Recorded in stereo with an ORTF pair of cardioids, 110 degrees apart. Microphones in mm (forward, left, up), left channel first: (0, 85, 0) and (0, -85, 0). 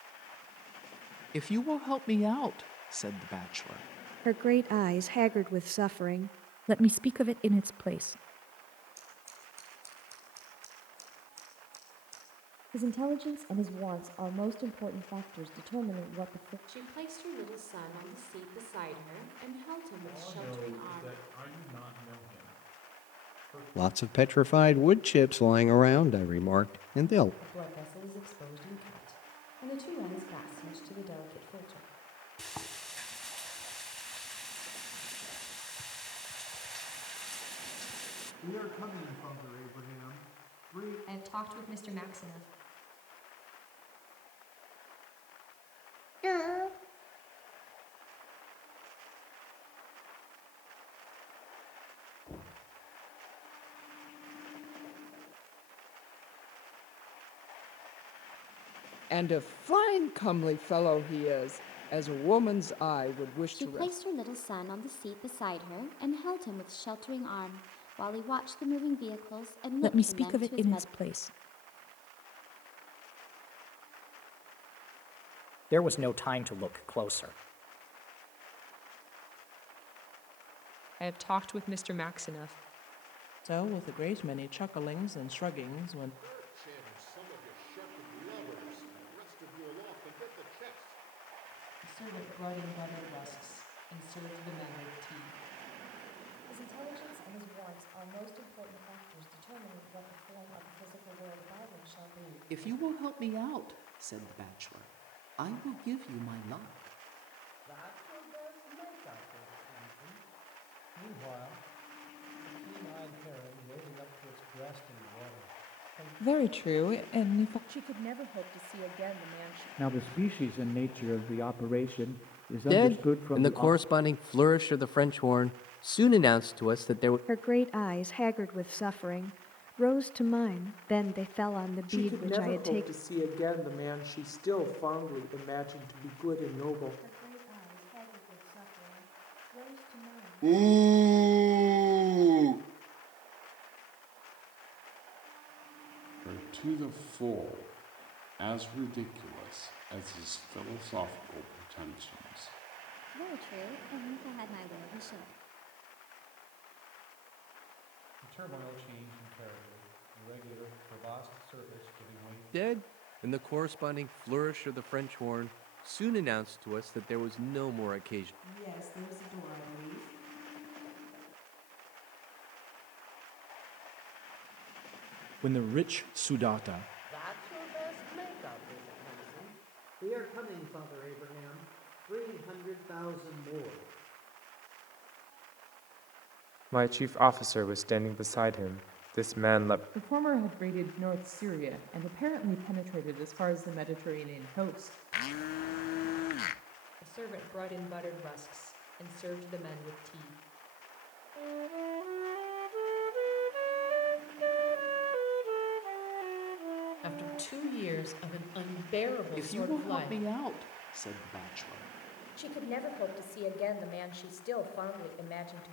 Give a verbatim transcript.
"If you will help me out," said the bachelor. Her great eyes haggard with suffering. "Let me speak of it in its place." His intelligence and his wants are most important factors determining what the... F- she placed her little son on the seat beside her and held him with a sheltering arm. I do not know him. Lots of petrified wood chips lying around, I remarked, and they'll... A blood vessel is exposed and cut, and the two ends fastened to the delicate filter. "We are coming, Father Abraham. Three... I have talked with Mister Maximoff. No. And a fine comely fellow he is, as a woman's eye would wish she to rest. She placed her little son on the seat beside her and held him with sheltering arm while he watched the moving vehicles and let me speak of it in its place. There was no time to look closer. I have talked with Mister Maximoff. So, with a great many chucklings and shruggings, when... The servant brought in butter rusks and served the men with tea. His intelligence and his wants are most important factors determining what the form of the physical world about him shall be. "If you will help me out," said the bachelor, "I will give you my luck." That's your best make out there, Clemson. Meanwhile, the keen-eyed heron wading up to its breast in the water. Very true, and if she could never hope to see again the man she... Now the species and nature of the operation is Dead, understood from and the, the corresponding op- flourish of the French horn soon announced to us that there were... Her great eyes, haggard with suffering, rose to mine. Then they fell on the bead which I had taken. She could never hope to see again the man she still fondly imagined to be good and noble. Her great eyes, haggard with suffering, rose to mine. Ooh! To the full, as ridiculous as his philosophical pretensions. Very true, and if I had my will, he should. The turmoil change in character, the regular, robust service giving way. Dead, and the corresponding flourish of the French horn soon announced to us that there was no more occasion. Yes, there was a door, I believe. When the rich Sudatta... That's your best make-up, Mister Henderson. We are coming, Father Abraham. Three hundred thousand more. My chief officer was standing beside him. This man leapt... The former had raided North Syria and apparently penetrated as far as the Mediterranean coast. A servant brought in buttered rusks and served the men with tea. After two years of an unbearable if sort of life... If you will help me out, said the bachelor. She could never hope to see again the man she still fondly imagined to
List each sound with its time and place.
1.3 s a woman speaking: 5° left, 0.9 m
4.2 s a woman speaking: 65° right, 0.8 m
6.7 s a woman speaking: 10° right, 0.5 m
9.0 s scissors: 15° right, 9 m
12.7 s a woman speaking: 30° right, 1.8 m
16.7 s a woman speaking: 65° right, 5 m
20.0 s a man speaking: 10° right, 6.5 m
23.8 s a man speaking: 45° left, 0.6 m
27.4 s a woman speaking: 30° left, 5 m
32.4 s frying: 5° left, 2 m
38.4 s a man speaking: 15° left, 9 m
41.1 s a woman speaking: straight ahead, 10 m
46.2 s a child speaking: 5° left, 1.7 m
52.3 s knocking: 15° left, 2 m
59.1 s a woman speaking: 40° left, 0.8 m
63.5 s a woman speaking: 25° left, 2 m
69.8 s a woman speaking: 40° left, 0.6 m
75.7 s a man speaking: 15° left, 0.9 m
81.0 s a woman speaking: straight ahead, 1.1 m
83.5 s a woman speaking: 50° left, 1.4 m
86.2 s a man speaking: 65° right, 4.5 m
91.8 s a woman speaking: 25° left, 9 m
96.5 s a woman speaking: 30° right, 7 m
102.5 s a woman speaking: 70° right, 2.5 m
107.7 s a woman speaking: straight ahead, 6 m
111.0 s a man speaking: 5° left, 6 m
116.2 s a woman speaking: 35° left, 1.5 m
117.7 s a woman speaking: 55° right, 1.7 m
119.8 s a man speaking: 10° left, 1.5 m
122.7 s a man speaking: 25° left, 0.8 m
127.3 s a woman speaking: 10° left, 1.3 m
131.9 s a woman speaking: 20° left, 3.5 m
137.0 s a woman speaking: 5° right, 7 m
140.4 s a shout: 50° right, 1.4 m
146.2 s a man speaking: 30° right, 2.5 m
153.1 s a woman speaking: 60° right, 1.9 m
158.2 s a man speaking: 35° right, 7 m
162.5 s a man speaking: 70° right, 0.6 m
168.4 s a woman speaking: 40° left, 10 m
175.4 s a man speaking: 50° right, 0.9 m
177.1 s a woman speaking: 5° left, 5.5 m
180.0 s a man speaking: 10° right, 5 m
186.7 s a man speaking: 20° right, 1.1 m
189.9 s a woman speaking: 60° right, 1.7 m
195.1 s a blender: 65° left, 0.9 m
197.0 s a woman speaking: 5° left, 4 m
201.4 s a flute: 35° right, 0.6 m
207.0 s a woman speaking: 40° left, 4.5 m
209.4 s a woman speaking: 5° left, 3.5 m
212.4 s a woman speaking: 65° left, 4.5 m